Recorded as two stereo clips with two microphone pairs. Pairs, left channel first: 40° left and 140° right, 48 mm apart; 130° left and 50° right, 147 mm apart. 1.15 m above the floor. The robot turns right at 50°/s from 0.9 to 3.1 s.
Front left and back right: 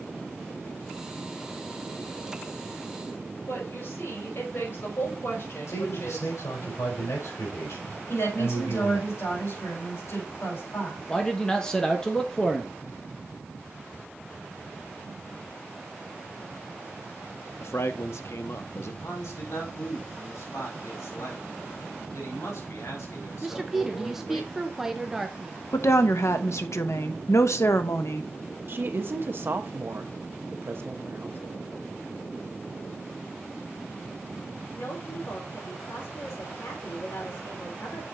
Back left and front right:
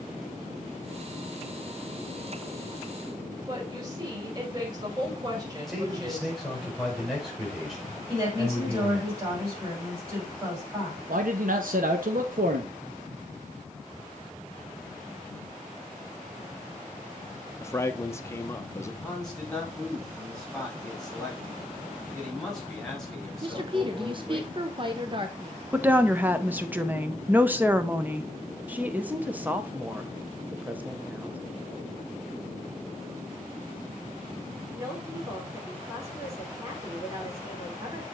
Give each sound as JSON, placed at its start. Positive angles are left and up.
{"t": 3.5, "sound": "a woman speaking", "azimuth_deg": 15, "distance_m": 5.0}
{"t": 5.7, "sound": "a man speaking", "azimuth_deg": 40, "distance_m": 4.0}
{"t": 8.1, "sound": "a woman speaking", "azimuth_deg": 20, "distance_m": 5.5}
{"t": 11.1, "sound": "a man speaking", "azimuth_deg": -35, "distance_m": 1.0}
{"t": 17.6, "sound": "a man speaking", "azimuth_deg": 60, "distance_m": 0.7}
{"t": 19.0, "sound": "a man speaking", "azimuth_deg": 45, "distance_m": 4.0}
{"t": 23.4, "sound": "a woman speaking", "azimuth_deg": -65, "distance_m": 0.7}
{"t": 25.7, "sound": "a woman speaking", "azimuth_deg": 25, "distance_m": 0.8}
{"t": 28.7, "sound": "a woman speaking", "azimuth_deg": -130, "distance_m": 0.9}
{"t": 34.8, "sound": "a woman speaking", "azimuth_deg": 20, "distance_m": 4.5}